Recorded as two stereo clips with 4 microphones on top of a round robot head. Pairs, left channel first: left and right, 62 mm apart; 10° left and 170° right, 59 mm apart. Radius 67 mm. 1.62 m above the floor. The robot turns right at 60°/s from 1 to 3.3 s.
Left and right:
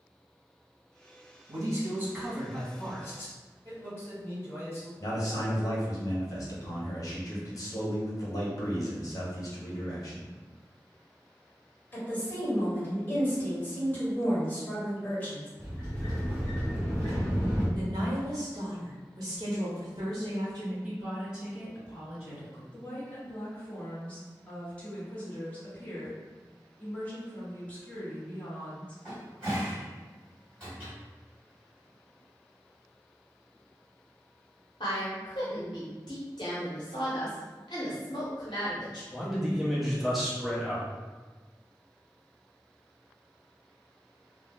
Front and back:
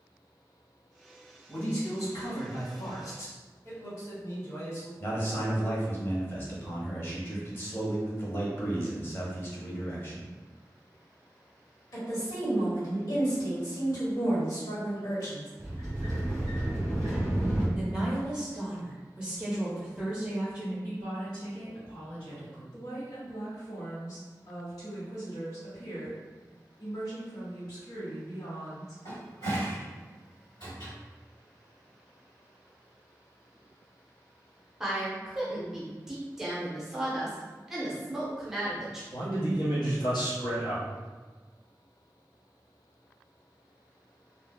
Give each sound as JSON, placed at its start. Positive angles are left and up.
{"t": 1.5, "sound": "a man speaking", "azimuth_deg": -60, "distance_m": 1.3}
{"t": 3.6, "sound": "a man speaking", "azimuth_deg": 35, "distance_m": 1.6}
{"t": 5.0, "sound": "a man speaking", "azimuth_deg": 60, "distance_m": 0.9}
{"t": 11.9, "sound": "a woman speaking", "azimuth_deg": 30, "distance_m": 1.7}
{"t": 15.6, "sound": "a sliding door", "azimuth_deg": 20, "distance_m": 1.8}
{"t": 17.8, "sound": "a woman speaking", "azimuth_deg": -95, "distance_m": 0.7}
{"t": 20.8, "sound": "a woman speaking", "azimuth_deg": -10, "distance_m": 1.9}
{"t": 22.7, "sound": "a woman speaking", "azimuth_deg": 25, "distance_m": 1.4}
{"t": 29.1, "sound": "a cupboard door", "azimuth_deg": 15, "distance_m": 1.9}
{"t": 34.8, "sound": "a woman speaking", "azimuth_deg": 110, "distance_m": 0.7}
{"t": 39.1, "sound": "a man speaking", "azimuth_deg": 0, "distance_m": 0.9}